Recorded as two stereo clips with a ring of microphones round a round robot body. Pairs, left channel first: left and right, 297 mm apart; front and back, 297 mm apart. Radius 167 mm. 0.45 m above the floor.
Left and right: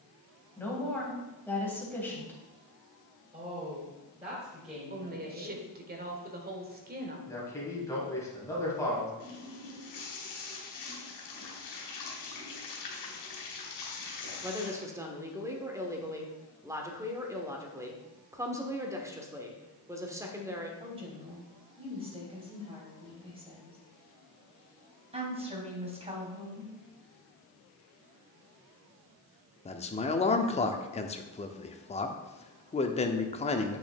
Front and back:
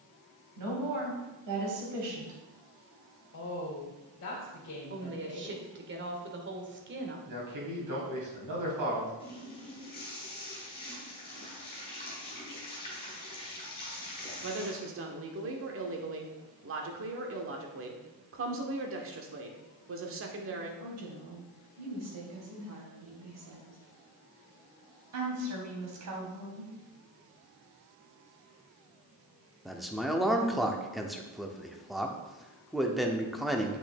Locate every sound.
0.6 s a woman speaking: 175° left, 3 m
3.3 s a woman speaking: 20° right, 2.5 m
4.9 s a woman speaking: 140° right, 1.6 m
7.3 s a man speaking: 170° left, 3.5 m
9.2 s a running tap: 75° left, 2 m
14.4 s a woman speaking: 165° right, 1.1 m
20.8 s a woman speaking: 160° right, 3 m
25.1 s a woman speaking: 160° right, 2.5 m
29.6 s a man speaking: 90° left, 0.7 m